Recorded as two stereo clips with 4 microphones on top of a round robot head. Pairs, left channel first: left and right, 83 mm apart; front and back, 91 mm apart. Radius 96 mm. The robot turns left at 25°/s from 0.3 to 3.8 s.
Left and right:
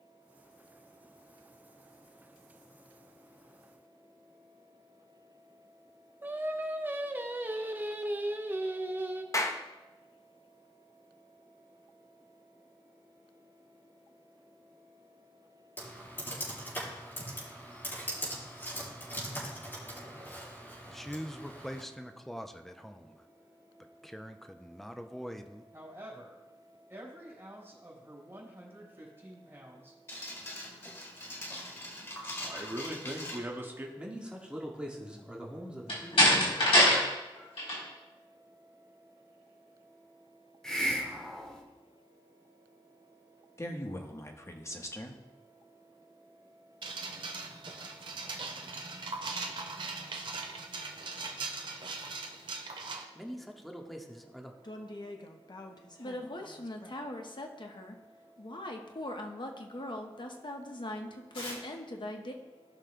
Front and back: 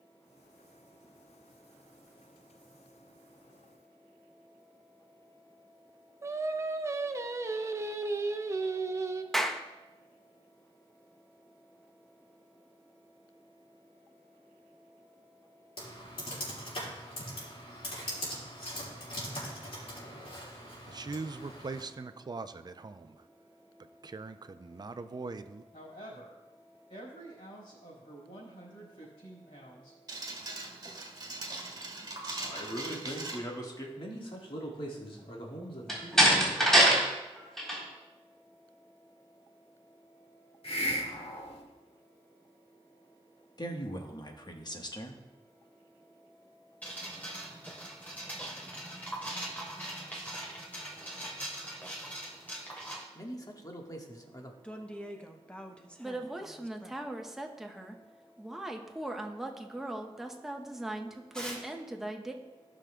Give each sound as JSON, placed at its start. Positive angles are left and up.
{"t": 6.2, "sound": "singing", "azimuth_deg": -145, "distance_m": 0.7}
{"t": 9.3, "sound": "a clap", "azimuth_deg": 85, "distance_m": 0.9}
{"t": 15.8, "sound": "typing on a keyboard", "azimuth_deg": 25, "distance_m": 4.5}
{"t": 20.9, "sound": "a man speaking", "azimuth_deg": 175, "distance_m": 0.5}
{"t": 25.7, "sound": "a woman speaking", "azimuth_deg": -30, "distance_m": 4.5}
{"t": 30.1, "sound": "dripping", "azimuth_deg": 145, "distance_m": 2.0}
{"t": 32.4, "sound": "a man speaking", "azimuth_deg": -30, "distance_m": 1.3}
{"t": 34.0, "sound": "a man speaking", "azimuth_deg": -15, "distance_m": 1.9}
{"t": 35.9, "sound": "a door slam", "azimuth_deg": 85, "distance_m": 3.5}
{"t": 40.6, "sound": "a hiss", "azimuth_deg": 5, "distance_m": 1.9}
{"t": 43.6, "sound": "a woman speaking", "azimuth_deg": 35, "distance_m": 1.2}
{"t": 46.8, "sound": "dripping", "azimuth_deg": -75, "distance_m": 0.6}
{"t": 53.1, "sound": "a man speaking", "azimuth_deg": 0, "distance_m": 1.3}
{"t": 54.6, "sound": "a woman speaking", "azimuth_deg": 80, "distance_m": 0.9}
{"t": 56.0, "sound": "a woman speaking", "azimuth_deg": 95, "distance_m": 1.1}
{"t": 61.3, "sound": "tearing paper", "azimuth_deg": 85, "distance_m": 2.5}